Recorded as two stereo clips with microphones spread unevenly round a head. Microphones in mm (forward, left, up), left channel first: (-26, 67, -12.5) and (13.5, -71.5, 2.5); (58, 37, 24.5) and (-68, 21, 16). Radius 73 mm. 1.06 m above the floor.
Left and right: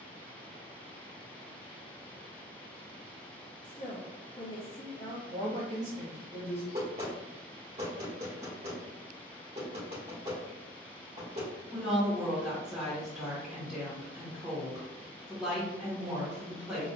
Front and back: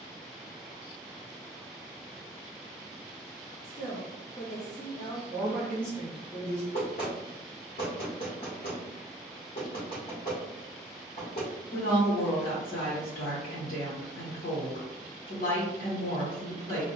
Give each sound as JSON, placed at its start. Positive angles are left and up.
{"t": 3.6, "sound": "a woman speaking", "azimuth_deg": 65, "distance_m": 0.9}
{"t": 5.3, "sound": "a woman speaking", "azimuth_deg": -75, "distance_m": 1.8}
{"t": 6.7, "sound": "knocking", "azimuth_deg": -25, "distance_m": 1.7}
{"t": 11.7, "sound": "a woman speaking", "azimuth_deg": 15, "distance_m": 1.4}